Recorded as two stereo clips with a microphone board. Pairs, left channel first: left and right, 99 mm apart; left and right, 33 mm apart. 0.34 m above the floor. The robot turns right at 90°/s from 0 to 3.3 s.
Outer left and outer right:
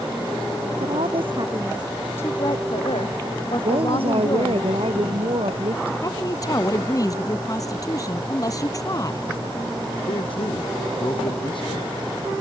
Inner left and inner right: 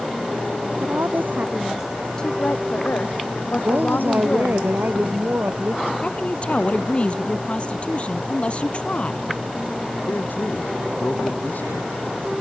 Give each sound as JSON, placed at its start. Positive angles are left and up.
{"t": 0.8, "sound": "a woman speaking", "azimuth_deg": -100}
{"t": 3.6, "sound": "a woman speaking", "side_deg": -70}
{"t": 6.0, "sound": "a woman speaking", "side_deg": 35}
{"t": 10.1, "sound": "a man speaking", "side_deg": 60}